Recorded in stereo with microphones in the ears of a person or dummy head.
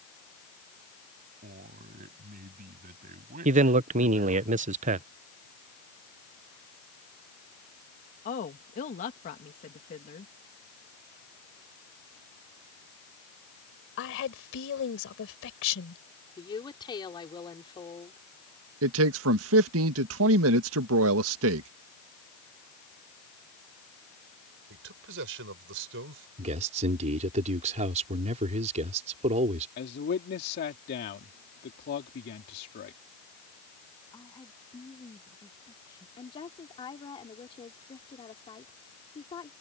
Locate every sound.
1.4 s a man speaking: 45° right (ahead or behind)
3.5 s a man speaking: 35° right (ahead or behind)
8.2 s a woman speaking: 40° left (ahead or behind)
14.0 s a woman speaking: 75° left (ahead or behind)
16.4 s a woman speaking: 25° left (ahead or behind)
18.8 s a man speaking: 75° right (ahead or behind)
24.7 s a man speaking: 75° right (ahead or behind)
26.4 s a man speaking: 40° right (ahead or behind)
29.8 s a man speaking: 55° left (ahead or behind)
34.1 s a woman speaking: 20° left (ahead or behind)
36.2 s a woman speaking: 30° left (ahead or behind)